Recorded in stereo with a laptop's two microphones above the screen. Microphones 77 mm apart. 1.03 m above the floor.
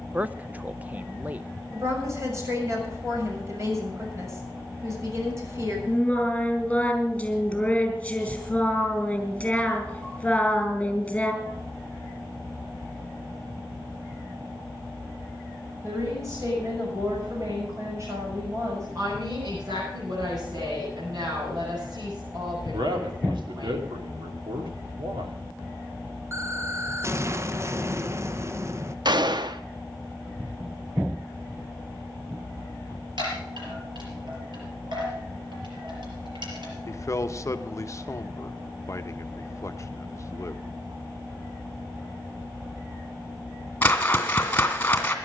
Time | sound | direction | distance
0.1 | a man speaking | 20° right (ahead or behind) | 0.6 m
1.7 | a woman speaking | 40° right (ahead or behind) | 7 m
5.9 | singing | 15° left (ahead or behind) | 3.5 m
15.8 | a woman speaking | 40° right (ahead or behind) | 6.5 m
18.9 | a woman speaking | 70° right (ahead or behind) | 8.5 m
22.7 | a man speaking | 80° right | 2.5 m
26.3 | an explosion | 35° right (ahead or behind) | 0.9 m
29.1 | a gunshot | 65° right (ahead or behind) | 0.8 m
33.2 | a chime | 70° right (ahead or behind) | 5 m
36.9 | a man speaking | 40° left (ahead or behind) | 0.8 m
43.8 | a whoosh | 20° left (ahead or behind) | 2 m